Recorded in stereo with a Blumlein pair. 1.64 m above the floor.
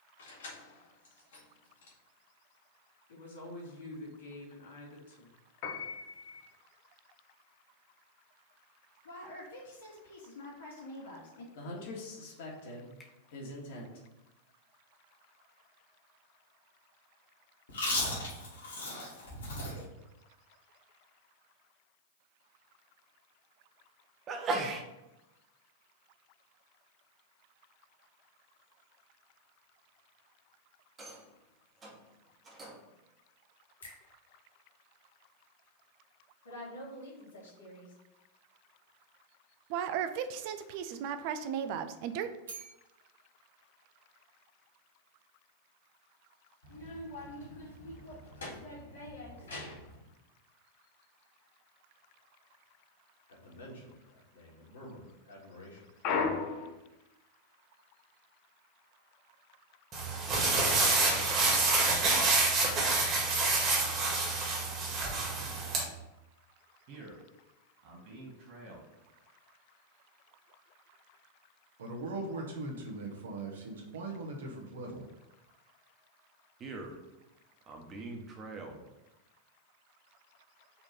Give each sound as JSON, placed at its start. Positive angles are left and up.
{"t": 0.2, "sound": "keys jangling", "azimuth_deg": 65, "distance_m": 2.0}
{"t": 3.1, "sound": "a woman speaking", "azimuth_deg": 65, "distance_m": 3.0}
{"t": 5.6, "sound": "a piano", "azimuth_deg": 45, "distance_m": 1.0}
{"t": 9.1, "sound": "a woman speaking", "azimuth_deg": 65, "distance_m": 3.0}
{"t": 11.6, "sound": "a man speaking", "azimuth_deg": 55, "distance_m": 1.9}
{"t": 13.0, "sound": "a finger snap", "azimuth_deg": 15, "distance_m": 1.1}
{"t": 17.7, "sound": "chewing", "azimuth_deg": 70, "distance_m": 2.5}
{"t": 24.3, "sound": "a sneeze", "azimuth_deg": -30, "distance_m": 1.1}
{"t": 31.0, "sound": "a rattle", "azimuth_deg": -20, "distance_m": 1.4}
{"t": 33.8, "sound": "a finger snap", "azimuth_deg": 65, "distance_m": 3.5}
{"t": 36.5, "sound": "a woman speaking", "azimuth_deg": 70, "distance_m": 3.0}
{"t": 39.7, "sound": "a woman speaking", "azimuth_deg": -45, "distance_m": 0.6}
{"t": 42.5, "sound": "a bell", "azimuth_deg": -60, "distance_m": 2.0}
{"t": 46.6, "sound": "a child speaking", "azimuth_deg": 70, "distance_m": 3.0}
{"t": 53.3, "sound": "a man speaking", "azimuth_deg": 65, "distance_m": 2.5}
{"t": 56.0, "sound": "a clunk", "azimuth_deg": 40, "distance_m": 0.9}
{"t": 59.9, "sound": "crumpling", "azimuth_deg": -30, "distance_m": 1.9}
{"t": 66.9, "sound": "a man speaking", "azimuth_deg": -45, "distance_m": 3.0}
{"t": 71.8, "sound": "a man speaking", "azimuth_deg": -65, "distance_m": 1.4}
{"t": 76.6, "sound": "a man speaking", "azimuth_deg": -30, "distance_m": 1.4}